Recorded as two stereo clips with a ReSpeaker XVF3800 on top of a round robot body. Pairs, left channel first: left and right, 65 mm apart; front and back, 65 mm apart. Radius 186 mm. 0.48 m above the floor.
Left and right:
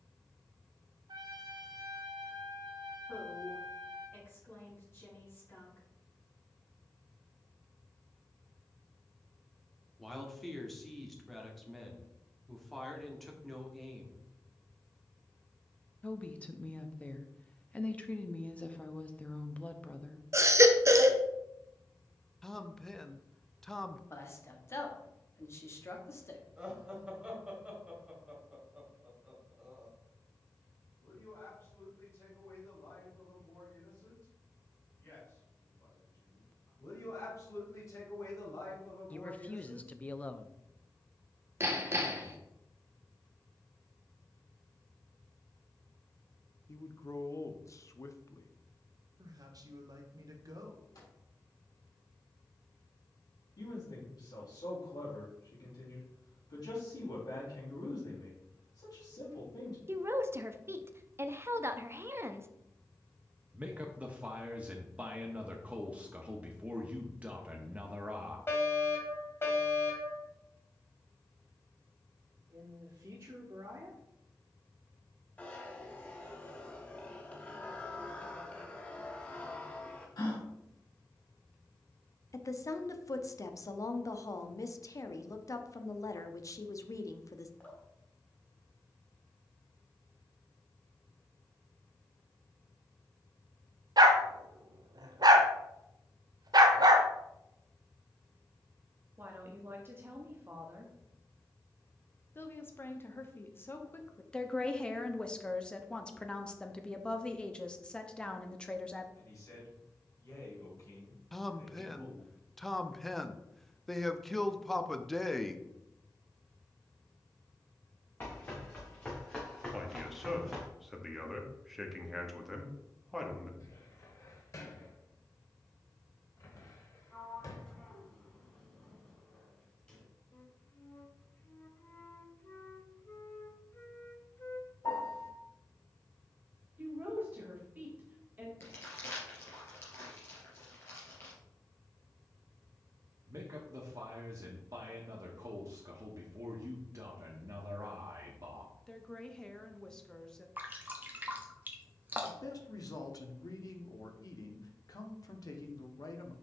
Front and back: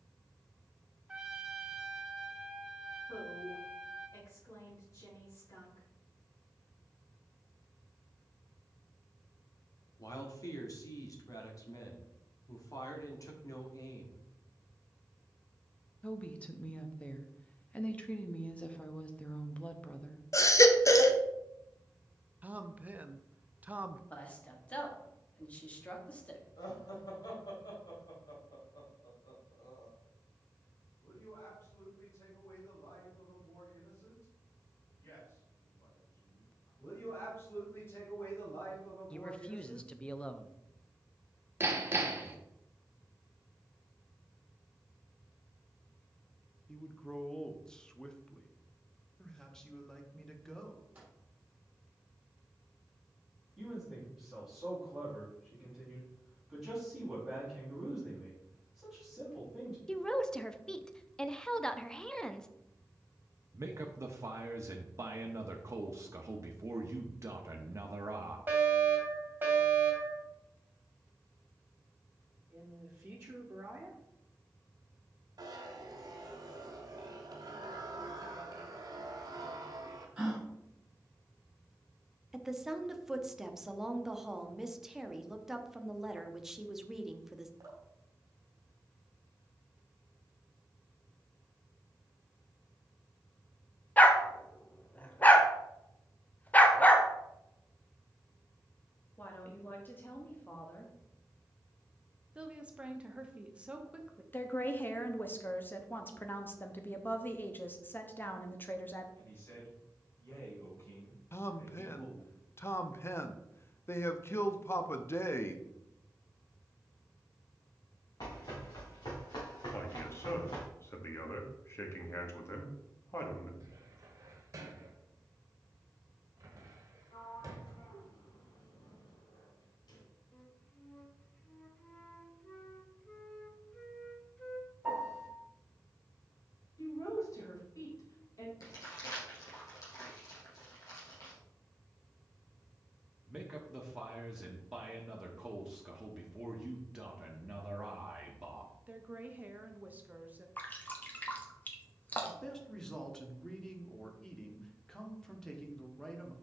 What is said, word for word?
"Boo!" exclaimed Jimmy Skunk. Wild fear seized Braddock's men, who fired and took no aim. Toby took me up there, and they treated me as if I was their own blood brother. Tom Penn, Tom... But I stepped out, and she struck the stick. Will you absolutely take away the life of a poor innocent? Yes, Buzzardson. Will you absolutely take away the life of a He poor innocent? He refuses to be alone. He would grow old swiftly. Perhaps you would like me to go. Humans think themselves so clever, she continued, but just see what bad kangaroos they make. Such a simple thing to do. She rose to her feet and held out her hands. Make up the fires and buy another coal scuttle before you dot another I. In the future, Brian? At the sound of footsteps along the hall, Miss Terry looked up from the letter which she was reading for the... Why don't you like to tell me, Father? Sylvia sprang to her feet so quickly. Their gray hair and whiskers at once pronounced them to be above the ages set down in the trader's ad... And he said, "Yea, O king." Tom Penn, Tom Penn, they have killed Papa Day. "Why, yes, sir," said the other, shaking hands with him. "I don't know." She rose to her feet and... Make up the fires and buy another coal scuttle before you dot another I, Bob. Their gray hair and whiskers and... The best results in reading or eating come from taking the right amount.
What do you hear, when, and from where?
1.1 s a trumpet: 100° right, 0.5 m
3.1 s a woman speaking: 40° left, 3.5 m
10.0 s a man speaking: 5° left, 1.8 m
16.0 s a woman speaking: 45° left, 1.0 m
20.3 s a baby crying: 40° right, 0.7 m
22.4 s a man speaking: 165° left, 0.8 m
24.1 s a man speaking: 60° left, 1.6 m
26.6 s laughter: 10° right, 3 m
31.0 s a man speaking: 50° left, 3.5 m
36.8 s a man speaking: 55° left, 3.5 m
39.1 s a man speaking: 55° left, 0.7 m
41.6 s hammering: 130° right, 1.2 m
46.7 s a man speaking: 75° left, 1.0 m
49.2 s a man speaking: 80° right, 1.6 m
51.0 s a microwave: 115° left, 2.5 m
53.6 s a man speaking: 95° left, 3.5 m
59.9 s a woman speaking: 75° right, 0.8 m
63.5 s a man speaking: 150° right, 0.9 m
68.5 s a fire alarm: 130° left, 2.5 m
72.5 s a man speaking: 120° right, 1.5 m
75.4 s a zipper: 160° left, 1.0 m
80.2 s a gasp: 105° left, 2.5 m
82.3 s a woman speaking: 100° left, 0.9 m
87.6 s dripping: 155° left, 1.3 m
94.0 s a dog barking: 65° right, 0.6 m
99.2 s a woman speaking: 50° right, 1.4 m
102.3 s a woman speaking: 120° left, 1.2 m
104.3 s a woman speaking: 25° left, 1.1 m
109.2 s a man speaking: 55° left, 4 m
111.3 s a man speaking: 5° left, 0.8 m
118.2 s running footsteps: 30° left, 3 m; by 120.7 s 5° right, 2.5 m
119.7 s a man speaking: straight ahead, 1.5 m
123.6 s a cupboard door: 140° left, 0.7 m
127.1 s a sliding door: 15° left, 2 m
130.3 s a flute: 70° left, 1.2 m
134.8 s a piano: 105° left, 3 m
136.8 s a woman speaking: 25° right, 3 m
138.6 s crumpling: 40° left, 2.5 m
143.3 s a man speaking: 100° right, 1.2 m
148.9 s a woman speaking: 155° left, 1.1 m
150.6 s dripping: 45° right, 1.5 m
152.2 s a man speaking: 80° left, 1.3 m